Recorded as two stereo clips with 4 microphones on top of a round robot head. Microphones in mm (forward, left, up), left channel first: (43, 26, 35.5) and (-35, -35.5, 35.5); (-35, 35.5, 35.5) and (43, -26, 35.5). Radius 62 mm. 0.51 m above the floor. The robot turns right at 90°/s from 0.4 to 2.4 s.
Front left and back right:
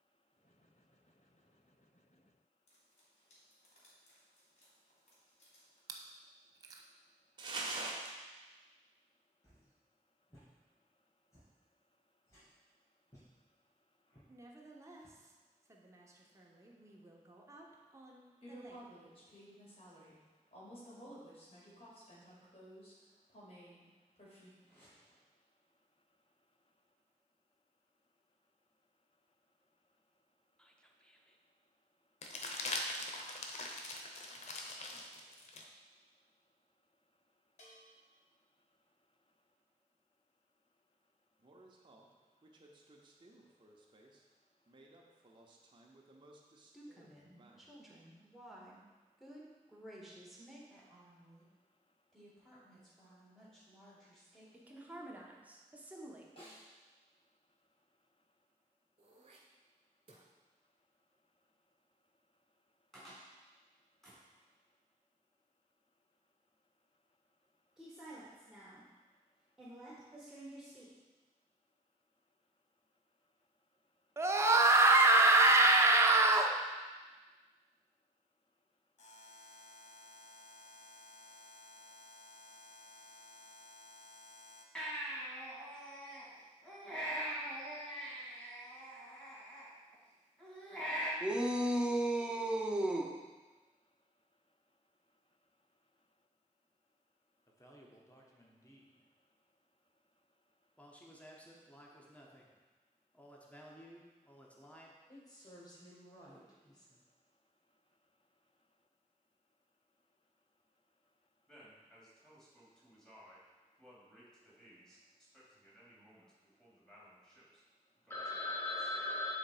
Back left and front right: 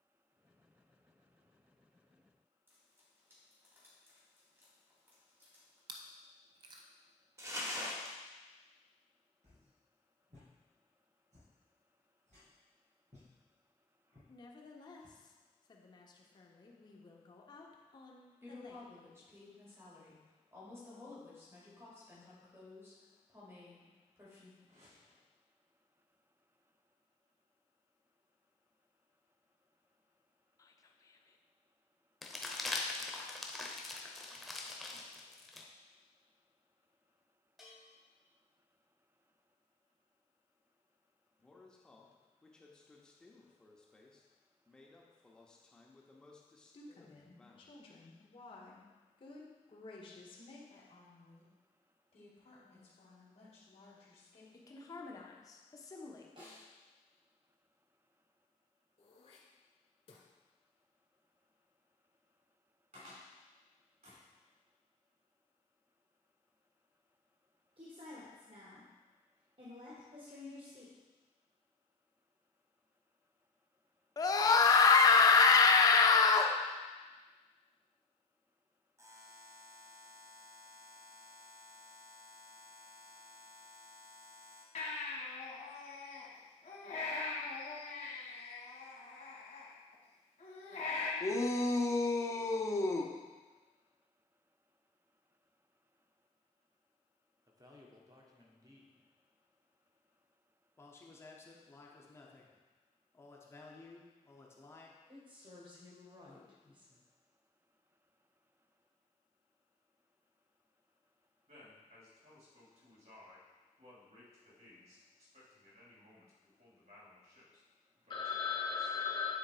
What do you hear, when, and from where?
2.7 s frying: 30° left, 2.5 m
5.9 s chewing: 90° right, 0.6 m
7.4 s crumpling: 100° right, 1.1 m
9.4 s a whoosh: 20° right, 3.5 m
14.3 s a woman speaking: 165° left, 1.1 m
18.4 s a woman speaking: 25° left, 3 m
24.6 s a whoosh: 30° right, 3.5 m
30.6 s whispering: 115° left, 0.8 m
32.2 s crumpling: 50° left, 0.9 m
37.6 s a bell: 50° left, 2.0 m
41.4 s a man speaking: 140° right, 0.9 m
46.7 s a woman speaking: 130° left, 1.6 m
50.7 s a woman speaking: 120° left, 2.5 m
54.5 s a woman speaking: 155° left, 1.2 m
56.4 s a snare drum: straight ahead, 4 m
59.0 s throat clearing: 175° left, 1.5 m
62.9 s a cupboard door: 50° right, 4 m
67.8 s a woman speaking: 55° right, 1.5 m
74.2 s a scream: 170° left, 0.8 m
79.0 s a buzzer: 20° left, 0.9 m
84.8 s a baby crying: 120° left, 2.0 m
91.2 s a shout: 150° left, 0.9 m
97.5 s a man speaking: 5° right, 1.3 m
100.8 s a man speaking: 105° left, 1.1 m
105.1 s a woman speaking: 5° right, 2.5 m
111.5 s a man speaking: 45° right, 3 m
118.1 s a phone ringing: 105° left, 1.1 m